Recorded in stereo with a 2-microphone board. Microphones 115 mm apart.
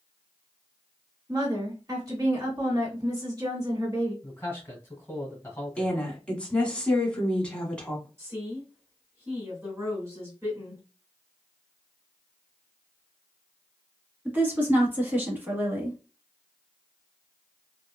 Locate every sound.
1.3 s a woman speaking: 30° right (ahead or behind), 1.8 m
4.2 s a man speaking: 20° left (ahead or behind), 1.7 m
5.8 s a woman speaking: 10° left (ahead or behind), 1.3 m
8.2 s a woman speaking: 25° right (ahead or behind), 1.7 m
14.2 s a woman speaking: 15° right (ahead or behind), 1.1 m